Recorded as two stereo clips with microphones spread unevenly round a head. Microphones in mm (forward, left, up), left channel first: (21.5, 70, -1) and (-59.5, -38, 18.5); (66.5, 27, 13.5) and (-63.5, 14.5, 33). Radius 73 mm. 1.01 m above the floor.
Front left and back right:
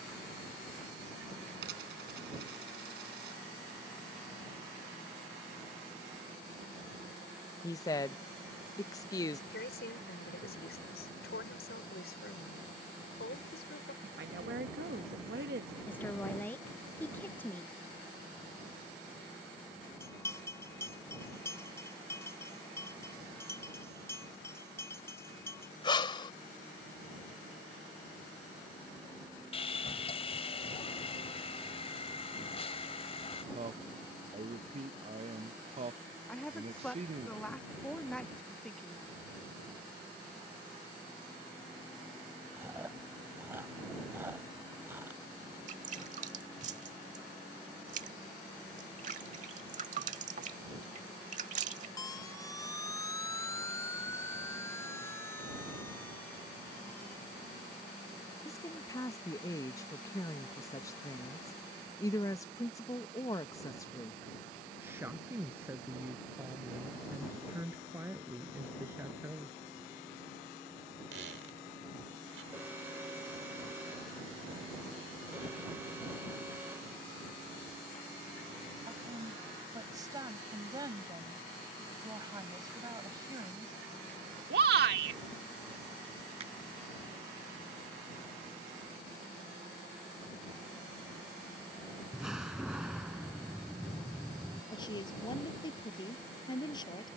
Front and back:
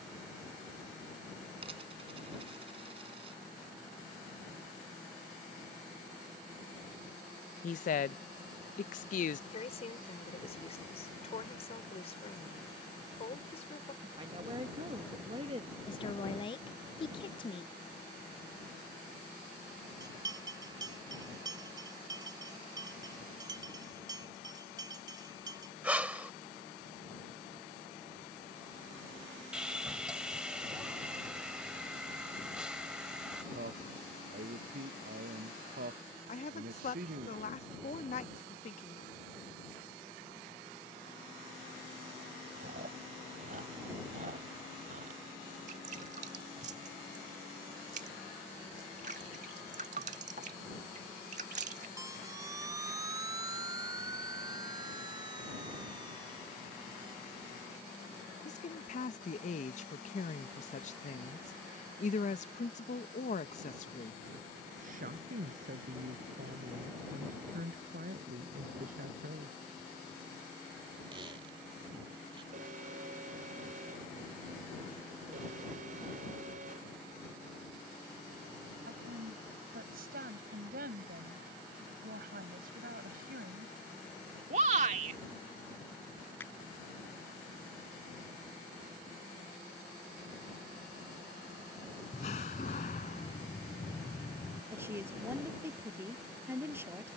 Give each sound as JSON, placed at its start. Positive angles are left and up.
{"t": 1.6, "sound": "a dropped coin", "azimuth_deg": -120}
{"t": 7.6, "sound": "a woman speaking", "azimuth_deg": -10}
{"t": 9.5, "sound": "a woman speaking", "azimuth_deg": 50}
{"t": 14.0, "sound": "a woman speaking", "azimuth_deg": -120}
{"t": 15.9, "sound": "a woman speaking", "azimuth_deg": -10}
{"t": 20.0, "sound": "a bell", "azimuth_deg": 125}
{"t": 25.8, "sound": "breathing", "azimuth_deg": 110}
{"t": 29.5, "sound": "sawing", "azimuth_deg": 100}
{"t": 33.5, "sound": "a man speaking", "azimuth_deg": -170}
{"t": 36.3, "sound": "a woman speaking", "azimuth_deg": -30}
{"t": 42.6, "sound": "chewing", "azimuth_deg": 165}
{"t": 45.7, "sound": "dripping", "azimuth_deg": -140}
{"t": 52.0, "sound": "a siren", "azimuth_deg": 120}
{"t": 58.5, "sound": "a woman speaking", "azimuth_deg": -10}
{"t": 64.8, "sound": "a woman speaking", "azimuth_deg": 160}
{"t": 71.1, "sound": "a squeak", "azimuth_deg": -115}
{"t": 72.5, "sound": "an alarm", "azimuth_deg": 160}
{"t": 78.9, "sound": "a woman speaking", "azimuth_deg": 170}
{"t": 84.5, "sound": "a shout", "azimuth_deg": -130}
{"t": 86.4, "sound": "a finger snap", "azimuth_deg": -70}
{"t": 92.1, "sound": "a door slam", "azimuth_deg": -40}
{"t": 94.7, "sound": "a woman speaking", "azimuth_deg": 115}